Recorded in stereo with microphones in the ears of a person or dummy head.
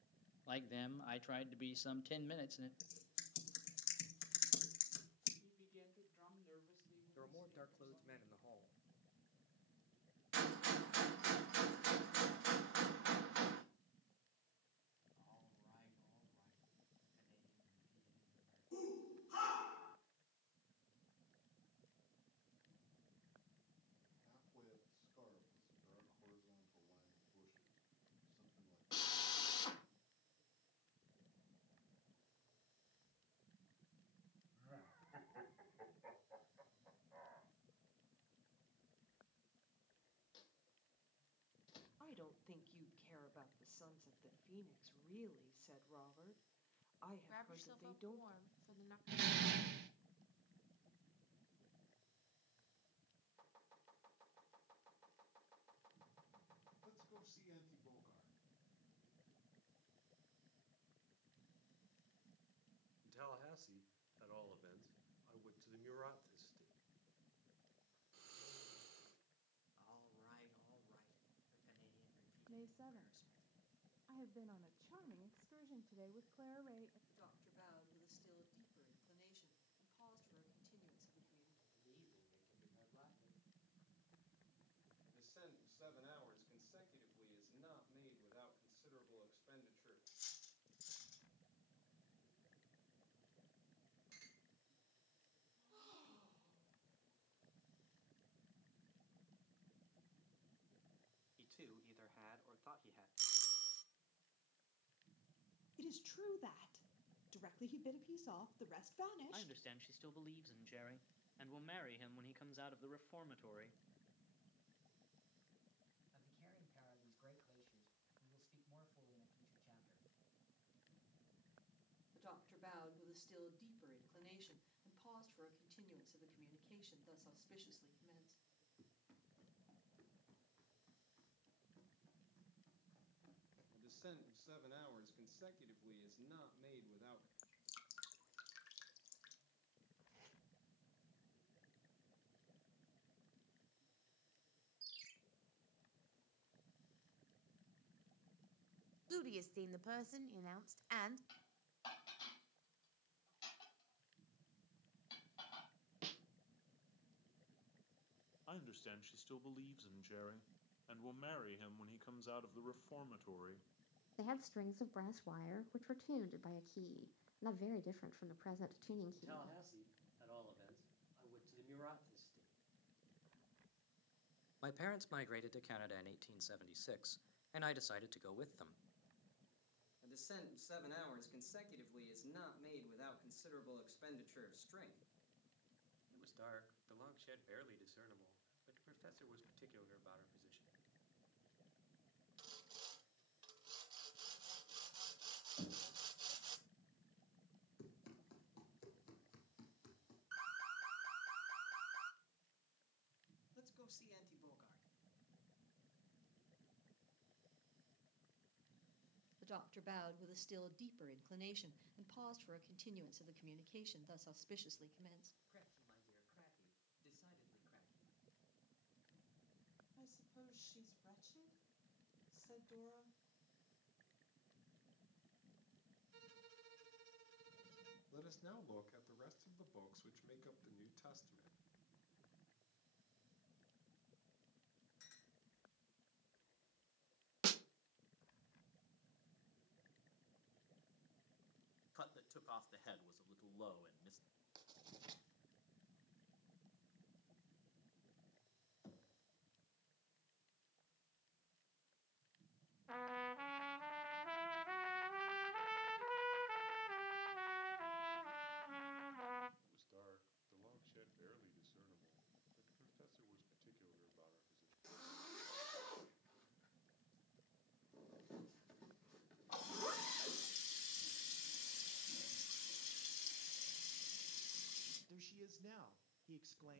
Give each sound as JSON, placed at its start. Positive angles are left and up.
{"t": 0.5, "sound": "a man speaking", "side_deg": 45, "distance_m": 0.8}
{"t": 2.8, "sound": "typing on a keyboard", "side_deg": 75, "distance_m": 2.5}
{"t": 5.4, "sound": "a woman speaking", "side_deg": 15, "distance_m": 7.0}
{"t": 7.2, "sound": "a man speaking", "side_deg": 55, "distance_m": 0.9}
{"t": 10.3, "sound": "a gunshot", "side_deg": -70, "distance_m": 1.1}
{"t": 15.2, "sound": "a man speaking", "side_deg": 50, "distance_m": 8.0}
{"t": 18.7, "sound": "a shout", "side_deg": 75, "distance_m": 2.5}
{"t": 24.2, "sound": "a man speaking", "side_deg": 20, "distance_m": 7.0}
{"t": 28.9, "sound": "a drill", "side_deg": 25, "distance_m": 2.0}
{"t": 34.5, "sound": "laughter", "side_deg": -5, "distance_m": 7.5}
{"t": 40.3, "sound": "a microwave", "side_deg": 30, "distance_m": 1.5}
{"t": 42.0, "sound": "a woman speaking", "side_deg": 10, "distance_m": 1.8}
{"t": 47.3, "sound": "a woman speaking", "side_deg": 65, "distance_m": 1.3}
{"t": 49.1, "sound": "a door slam", "side_deg": -60, "distance_m": 1.6}
{"t": 53.4, "sound": "chopping", "side_deg": -10, "distance_m": 7.0}
{"t": 56.8, "sound": "a man speaking", "side_deg": 60, "distance_m": 4.0}
{"t": 63.0, "sound": "a man speaking", "side_deg": -65, "distance_m": 1.5}
{"t": 68.1, "sound": "snoring", "side_deg": -65, "distance_m": 3.0}
{"t": 69.8, "sound": "a man speaking", "side_deg": 80, "distance_m": 2.5}
{"t": 72.5, "sound": "a woman speaking", "side_deg": -15, "distance_m": 0.6}
{"t": 77.1, "sound": "a woman speaking", "side_deg": 60, "distance_m": 4.0}
{"t": 81.7, "sound": "a woman speaking", "side_deg": 40, "distance_m": 5.0}
{"t": 85.0, "sound": "a man speaking", "side_deg": -15, "distance_m": 6.5}
{"t": 90.1, "sound": "cutlery clinking", "side_deg": 75, "distance_m": 4.0}
{"t": 94.1, "sound": "a clink", "side_deg": -55, "distance_m": 4.0}
{"t": 95.5, "sound": "a gasp", "side_deg": -25, "distance_m": 6.0}
{"t": 101.4, "sound": "a man speaking", "side_deg": -5, "distance_m": 1.8}
{"t": 103.2, "sound": "a doorbell", "side_deg": -65, "distance_m": 1.0}
{"t": 105.8, "sound": "a woman speaking", "side_deg": 40, "distance_m": 0.7}
{"t": 109.3, "sound": "a man speaking", "side_deg": 10, "distance_m": 0.9}
{"t": 116.1, "sound": "a man speaking", "side_deg": 0, "distance_m": 8.5}
{"t": 122.2, "sound": "a woman speaking", "side_deg": 5, "distance_m": 3.5}
{"t": 128.8, "sound": "running footsteps", "side_deg": 0, "distance_m": 5.5}
{"t": 133.7, "sound": "a man speaking", "side_deg": -55, "distance_m": 1.2}
{"t": 137.4, "sound": "dripping", "side_deg": 85, "distance_m": 1.3}
{"t": 140.1, "sound": "tape being pulled", "side_deg": -15, "distance_m": 7.5}
{"t": 144.8, "sound": "a ringtone", "side_deg": -70, "distance_m": 4.0}
{"t": 149.1, "sound": "a woman speaking", "side_deg": -45, "distance_m": 0.6}
{"t": 151.3, "sound": "dishes clattering", "side_deg": 25, "distance_m": 6.0}
{"t": 156.0, "sound": "a snare drum", "side_deg": -40, "distance_m": 0.9}
{"t": 158.5, "sound": "a man speaking", "side_deg": 30, "distance_m": 0.8}
{"t": 164.2, "sound": "a woman speaking", "side_deg": 65, "distance_m": 0.5}
{"t": 169.1, "sound": "a man speaking", "side_deg": -15, "distance_m": 4.0}
{"t": 174.6, "sound": "a man speaking", "side_deg": 75, "distance_m": 0.6}
{"t": 180.0, "sound": "a man speaking", "side_deg": 70, "distance_m": 2.5}
{"t": 186.1, "sound": "a man speaking", "side_deg": -75, "distance_m": 1.5}
{"t": 192.4, "sound": "sawing", "side_deg": -25, "distance_m": 0.9}
{"t": 195.6, "sound": "knocking", "side_deg": 20, "distance_m": 6.5}
{"t": 197.8, "sound": "running footsteps", "side_deg": 60, "distance_m": 3.5}
{"t": 200.3, "sound": "an alarm", "side_deg": -75, "distance_m": 1.1}
{"t": 203.6, "sound": "a man speaking", "side_deg": 60, "distance_m": 3.0}
{"t": 209.4, "sound": "a woman speaking", "side_deg": -50, "distance_m": 0.9}
{"t": 215.5, "sound": "a man speaking", "side_deg": 75, "distance_m": 4.0}
{"t": 220.0, "sound": "a woman speaking", "side_deg": 15, "distance_m": 3.5}
{"t": 226.1, "sound": "a violin", "side_deg": -70, "distance_m": 1.6}
{"t": 228.1, "sound": "a man speaking", "side_deg": 75, "distance_m": 1.5}
{"t": 235.0, "sound": "a clink", "side_deg": 80, "distance_m": 3.0}
{"t": 237.4, "sound": "a snare drum", "side_deg": -80, "distance_m": 0.7}
{"t": 241.9, "sound": "a man speaking", "side_deg": 70, "distance_m": 1.3}
{"t": 244.6, "sound": "writing", "side_deg": -20, "distance_m": 1.3}
{"t": 248.8, "sound": "knocking", "side_deg": 20, "distance_m": 1.2}
{"t": 252.9, "sound": "a trumpet", "side_deg": -5, "distance_m": 0.7}
{"t": 259.6, "sound": "a man speaking", "side_deg": -25, "distance_m": 1.5}
{"t": 264.8, "sound": "a zipper", "side_deg": 5, "distance_m": 4.5}
{"t": 269.5, "sound": "a running tap", "side_deg": 45, "distance_m": 7.5}
{"t": 275.1, "sound": "a man speaking", "side_deg": -50, "distance_m": 0.8}